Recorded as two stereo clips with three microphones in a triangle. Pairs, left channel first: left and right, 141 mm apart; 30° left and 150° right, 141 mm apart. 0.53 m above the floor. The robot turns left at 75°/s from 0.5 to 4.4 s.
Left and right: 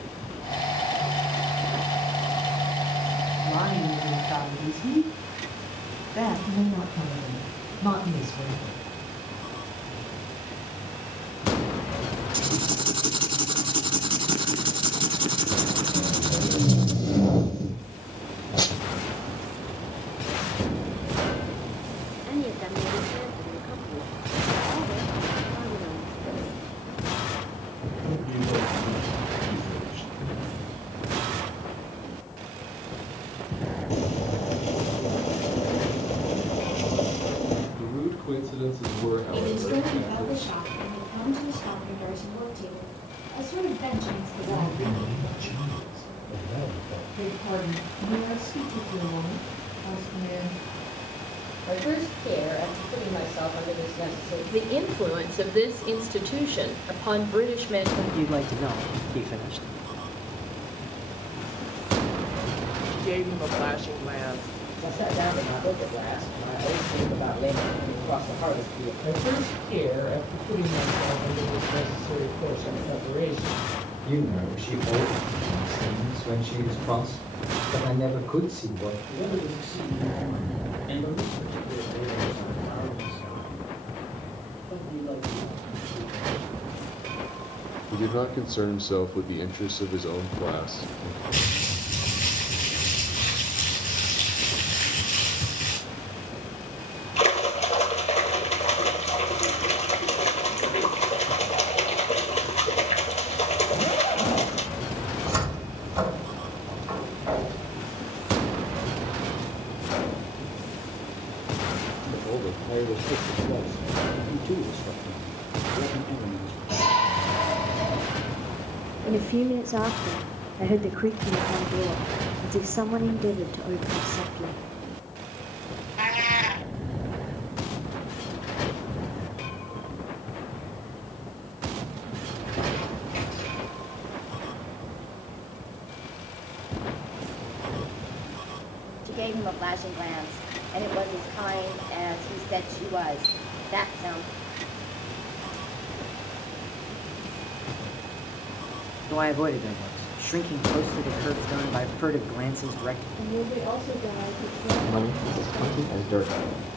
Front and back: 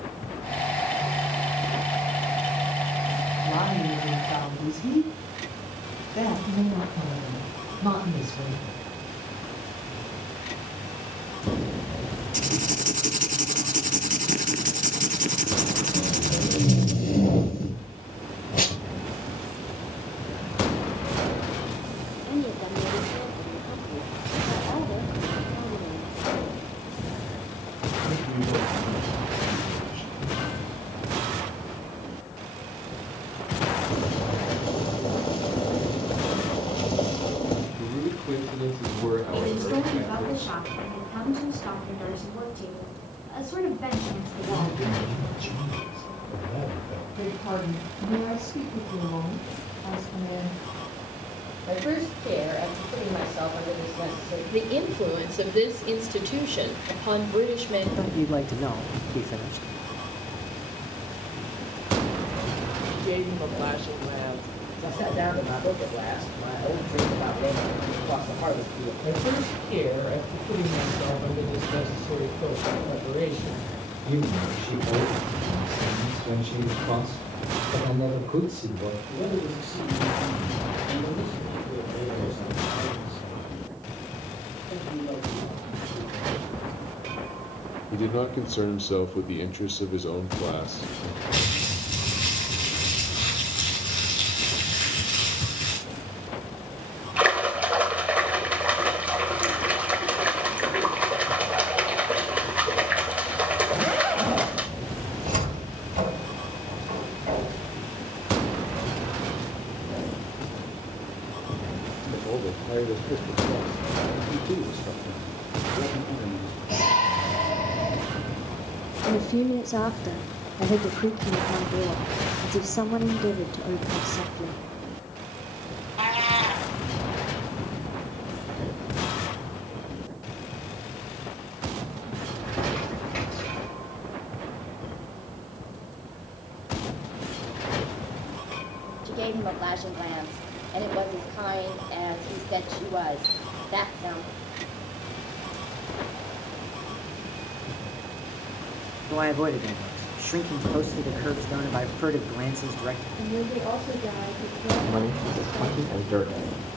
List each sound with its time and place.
3.4 s a woman speaking: 80° left, 3 m; by 6.4 s 10° left, 3 m
6.5 s a woman speaking: 150° left, 5 m
12.3 s writing: 140° right, 0.8 m
15.9 s tape being pulled: 30° left, 1.4 m
22.3 s a woman speaking: 10° right, 1.0 m
28.0 s a man speaking: 50° left, 7 m
33.9 s boiling: 75° left, 2.0 m
37.8 s a man speaking: 130° left, 4.5 m
39.3 s a woman speaking: 110° left, 6.5 m
44.5 s a man speaking: 80° left, 7 m
47.2 s a woman speaking: 85° left, 3.5 m
51.7 s a woman speaking: 145° left, 3 m
54.5 s a woman speaking: 165° right, 2.0 m
58.0 s a man speaking: 15° right, 0.8 m
62.9 s a woman speaking: straight behind, 1.4 m
64.8 s a man speaking: 55° left, 7 m
69.0 s a woman speaking: 70° left, 6.5 m
74.0 s a man speaking: 175° left, 2.5 m
79.1 s a man speaking: 65° left, 3 m
84.7 s a man speaking: 45° left, 2.5 m
87.9 s a man speaking: 45° left, 1.0 m
91.3 s crumpling: 85° left, 7.5 m
97.2 s a splash: 130° left, 1.0 m
103.7 s a zipper: 130° left, 1.7 m
105.1 s a cupboard door: 160° right, 2.5 m
112.0 s a man speaking: 80° left, 1.0 m
116.7 s a shout: 50° left, 4.5 m
119.1 s a woman speaking: 25° right, 0.8 m
126.0 s a cat meowing: 105° right, 1.1 m
132.3 s crumpling: 110° left, 7.5 m
139.1 s a woman speaking: 145° right, 1.1 m
143.2 s a chime: 35° right, 2.5 m
149.1 s a man speaking: 155° left, 1.0 m
153.2 s a woman speaking: 110° left, 6.5 m
154.9 s a man speaking: 140° left, 1.3 m